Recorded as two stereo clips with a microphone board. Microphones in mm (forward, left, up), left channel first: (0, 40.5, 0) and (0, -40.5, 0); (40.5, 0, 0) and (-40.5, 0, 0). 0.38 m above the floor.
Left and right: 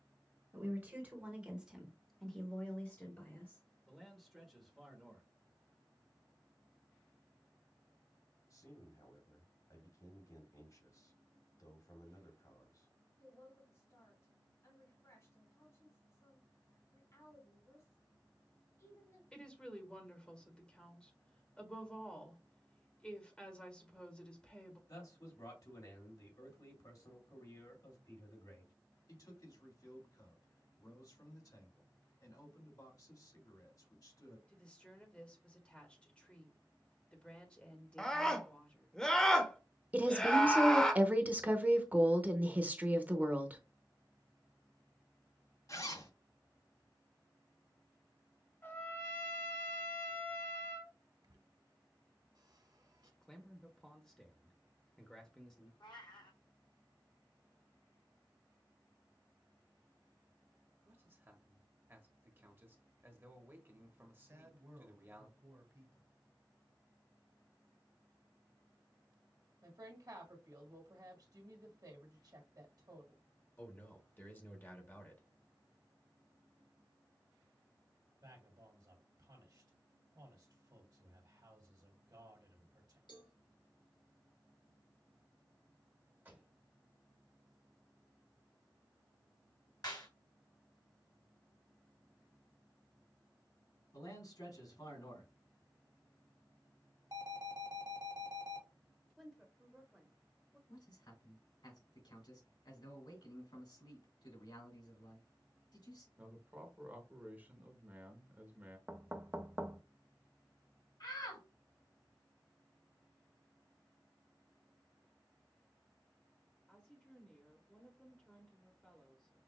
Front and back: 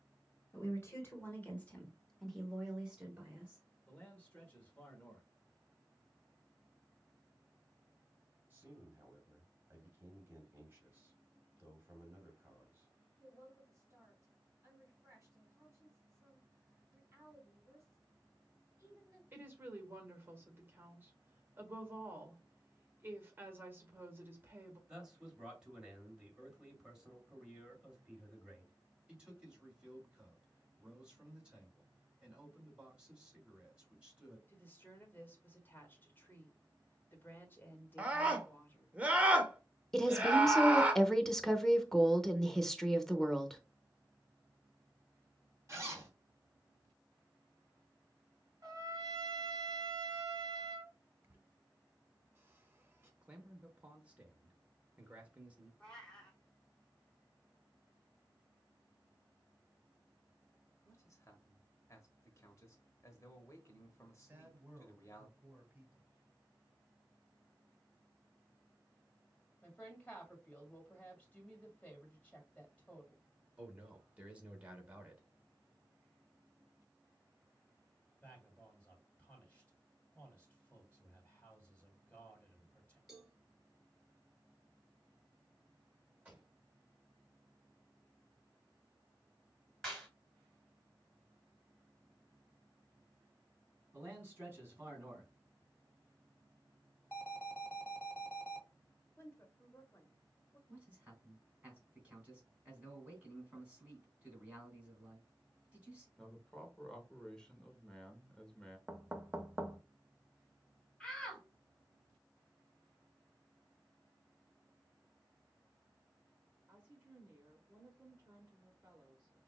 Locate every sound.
0.5 s a woman speaking: 35° right, 2.0 m; by 3.6 s 125° left, 1.8 m
3.9 s a man speaking: straight ahead, 1.0 m
8.5 s a man speaking: 120° left, 2.5 m
13.2 s a woman speaking: 125° left, 2.5 m
19.3 s a woman speaking: 155° left, 1.5 m
24.9 s a man speaking: 100° left, 2.5 m
29.1 s a man speaking: 105° left, 2.5 m
34.5 s a woman speaking: 30° left, 1.6 m
38.0 s a scream: 155° left, 0.8 m
39.9 s a woman speaking: 75° right, 0.8 m
45.7 s a zipper: 125° left, 2 m
48.6 s a trumpet: 145° left, 1.5 m
51.2 s a squeak: 115° right, 1.1 m
53.2 s a man speaking: 155° left, 0.8 m
55.8 s a cat meowing: 80° left, 1.5 m
60.9 s a man speaking: 35° right, 1.2 m
64.3 s a man speaking: 125° right, 1.4 m
69.6 s a woman speaking: 70° right, 2.0 m
73.6 s a man speaking: 125° left, 1.1 m
78.2 s a man speaking: 65° right, 2 m
83.1 s a cowbell: 95° left, 2 m
86.2 s a pop: 125° right, 1.6 m
89.8 s a clap: 85° left, 2 m
93.9 s a man speaking: 115° left, 3.5 m
97.1 s an alarm: 70° right, 2 m
99.2 s a woman speaking: 5° left, 1.5 m
100.7 s a man speaking: 110° left, 2.5 m
106.2 s a man speaking: 65° right, 1.0 m
108.9 s knocking: 130° right, 0.5 m
111.0 s a shout: 80° left, 2.5 m
116.7 s a woman speaking: 145° left, 1.1 m